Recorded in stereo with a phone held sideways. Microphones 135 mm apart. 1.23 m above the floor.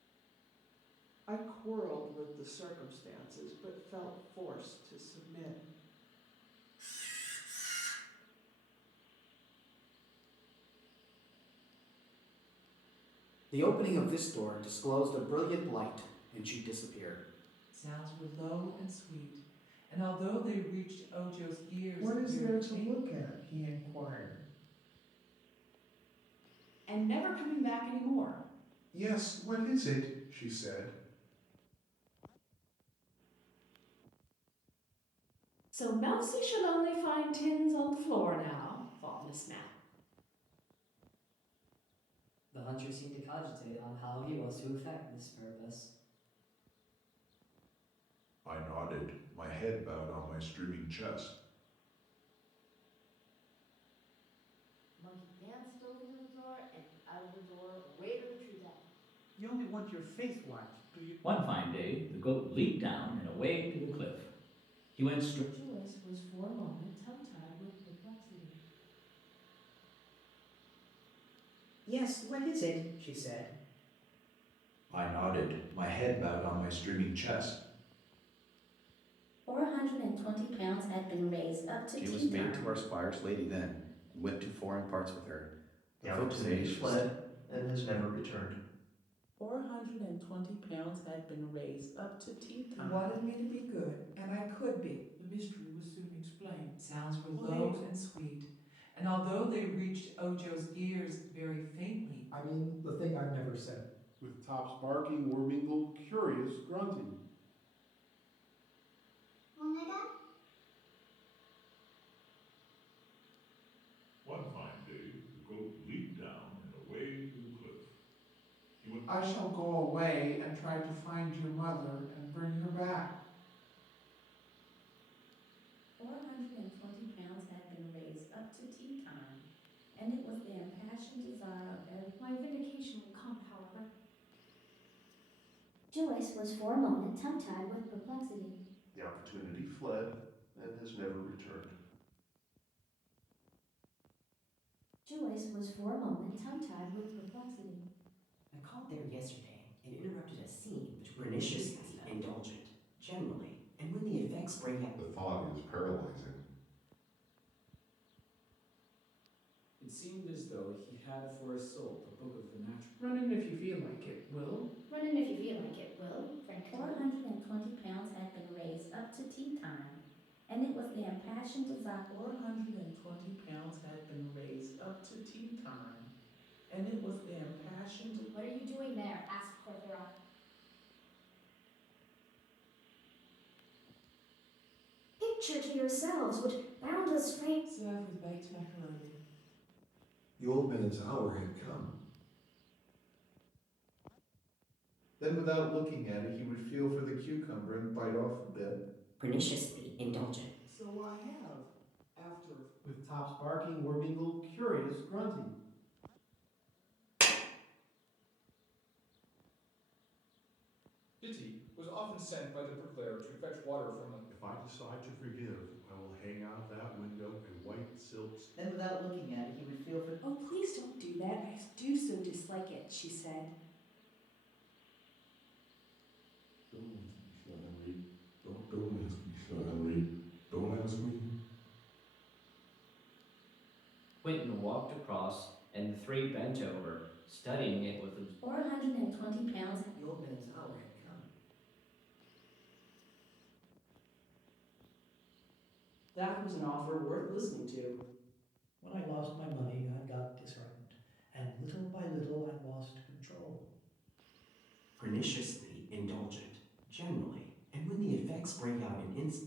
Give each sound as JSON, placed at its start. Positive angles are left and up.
{"t": 1.3, "sound": "a woman speaking", "side_deg": -20, "distance_m": 0.6}
{"t": 6.8, "sound": "a camera shutter", "side_deg": 65, "distance_m": 0.8}
{"t": 13.5, "sound": "a man speaking", "side_deg": 40, "distance_m": 0.6}
{"t": 17.7, "sound": "a woman speaking", "side_deg": 50, "distance_m": 1.4}
{"t": 22.0, "sound": "a woman speaking", "side_deg": -40, "distance_m": 0.7}
{"t": 26.9, "sound": "a woman speaking", "side_deg": 60, "distance_m": 0.6}
{"t": 28.9, "sound": "a man speaking", "side_deg": 60, "distance_m": 0.9}
{"t": 35.7, "sound": "a woman speaking", "side_deg": 80, "distance_m": 0.5}
{"t": 42.5, "sound": "a man speaking", "side_deg": 80, "distance_m": 0.8}
{"t": 48.5, "sound": "a man speaking", "side_deg": 0, "distance_m": 0.7}
{"t": 55.0, "sound": "a woman speaking", "side_deg": 80, "distance_m": 1.1}
{"t": 59.4, "sound": "a man speaking", "side_deg": 20, "distance_m": 0.5}
{"t": 61.2, "sound": "a man speaking", "side_deg": 5, "distance_m": 0.6}
{"t": 65.5, "sound": "a woman speaking", "side_deg": 50, "distance_m": 1.4}
{"t": 71.9, "sound": "a man speaking", "side_deg": 40, "distance_m": 0.6}
{"t": 74.9, "sound": "a man speaking", "side_deg": -70, "distance_m": 0.6}
{"t": 79.5, "sound": "a woman speaking", "side_deg": 55, "distance_m": 1.0}
{"t": 82.0, "sound": "a man speaking", "side_deg": -5, "distance_m": 0.5}
{"t": 86.0, "sound": "a man speaking", "side_deg": 35, "distance_m": 1.3}
{"t": 89.4, "sound": "a woman speaking", "side_deg": 35, "distance_m": 0.5}
{"t": 92.8, "sound": "a woman speaking", "side_deg": 70, "distance_m": 0.7}
{"t": 95.2, "sound": "a woman speaking", "side_deg": -50, "distance_m": 0.7}
{"t": 96.8, "sound": "a woman speaking", "side_deg": -45, "distance_m": 1.2}
{"t": 102.3, "sound": "a man speaking", "side_deg": 50, "distance_m": 0.9}
{"t": 104.2, "sound": "a man speaking", "side_deg": -75, "distance_m": 0.5}
{"t": 109.6, "sound": "a woman speaking", "side_deg": 35, "distance_m": 1.0}
{"t": 114.2, "sound": "a man speaking", "side_deg": -45, "distance_m": 1.2}
{"t": 119.1, "sound": "a woman speaking", "side_deg": 65, "distance_m": 1.2}
{"t": 126.0, "sound": "a woman speaking", "side_deg": 70, "distance_m": 0.9}
{"t": 132.2, "sound": "a woman speaking", "side_deg": 40, "distance_m": 0.8}
{"t": 135.9, "sound": "a woman speaking", "side_deg": -55, "distance_m": 0.7}
{"t": 138.9, "sound": "a man speaking", "side_deg": -35, "distance_m": 0.8}
{"t": 145.1, "sound": "a woman speaking", "side_deg": 40, "distance_m": 1.4}
{"t": 148.5, "sound": "a woman speaking", "side_deg": 55, "distance_m": 1.1}
{"t": 151.2, "sound": "a woman speaking", "side_deg": -25, "distance_m": 1.2}
{"t": 155.0, "sound": "a man speaking", "side_deg": 30, "distance_m": 1.1}
{"t": 159.8, "sound": "a man speaking", "side_deg": 65, "distance_m": 1.3}
{"t": 163.0, "sound": "a woman speaking", "side_deg": 15, "distance_m": 0.9}
{"t": 164.9, "sound": "a woman speaking", "side_deg": 40, "distance_m": 1.0}
{"t": 166.7, "sound": "a woman speaking", "side_deg": 15, "distance_m": 1.2}
{"t": 172.1, "sound": "a woman speaking", "side_deg": 50, "distance_m": 1.3}
{"t": 178.3, "sound": "a woman speaking", "side_deg": -10, "distance_m": 0.9}
{"t": 185.2, "sound": "a woman speaking", "side_deg": -25, "distance_m": 1.0}
{"t": 187.7, "sound": "a woman speaking", "side_deg": 45, "distance_m": 1.5}
{"t": 190.4, "sound": "a man speaking", "side_deg": 45, "distance_m": 1.5}
{"t": 195.2, "sound": "a man speaking", "side_deg": 75, "distance_m": 1.0}
{"t": 199.2, "sound": "a woman speaking", "side_deg": -45, "distance_m": 0.5}
{"t": 200.7, "sound": "a woman speaking", "side_deg": 45, "distance_m": 1.5}
{"t": 202.8, "sound": "a man speaking", "side_deg": 50, "distance_m": 1.4}
{"t": 207.2, "sound": "a clap", "side_deg": -15, "distance_m": 0.5}
{"t": 211.2, "sound": "a man speaking", "side_deg": 45, "distance_m": 1.0}
{"t": 214.3, "sound": "a man speaking", "side_deg": 15, "distance_m": 0.6}
{"t": 218.6, "sound": "a man speaking", "side_deg": 40, "distance_m": 1.6}
{"t": 220.2, "sound": "a woman speaking", "side_deg": 85, "distance_m": 0.5}
{"t": 226.7, "sound": "a man speaking", "side_deg": 50, "distance_m": 0.9}
{"t": 228.7, "sound": "a man speaking", "side_deg": -30, "distance_m": 1.3}
{"t": 234.2, "sound": "a man speaking", "side_deg": 5, "distance_m": 1.0}
{"t": 238.4, "sound": "a woman speaking", "side_deg": 65, "distance_m": 1.1}
{"t": 240.0, "sound": "a man speaking", "side_deg": -55, "distance_m": 0.8}
{"t": 246.2, "sound": "a woman speaking", "side_deg": 50, "distance_m": 1.2}
{"t": 248.8, "sound": "a man speaking", "side_deg": 80, "distance_m": 0.7}
{"t": 255.0, "sound": "a woman speaking", "side_deg": -20, "distance_m": 1.0}